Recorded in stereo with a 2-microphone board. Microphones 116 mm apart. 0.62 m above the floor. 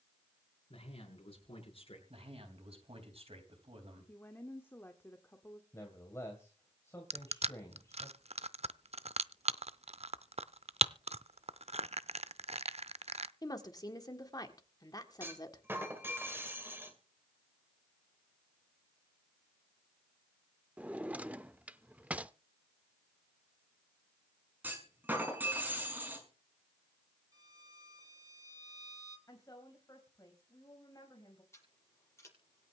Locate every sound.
0.7 s a man speaking: 55° left (ahead or behind), 7.5 m
2.1 s a man speaking: 60° right (ahead or behind), 4 m
4.1 s a woman speaking: 20° left (ahead or behind), 1.4 m
5.7 s a man speaking: 25° left (ahead or behind), 2.5 m
7.1 s crushing: 60° right (ahead or behind), 0.5 m
13.4 s a woman speaking: 35° left (ahead or behind), 1.9 m
15.2 s a clunk: 20° right (ahead or behind), 2.5 m
20.8 s a drawer: 15° right (ahead or behind), 0.6 m
24.6 s a clunk: 15° right (ahead or behind), 5 m
27.3 s a violin: 35° right (ahead or behind), 2 m
29.3 s a woman speaking: 30° left (ahead or behind), 3 m
31.5 s scissors: 25° left (ahead or behind), 8 m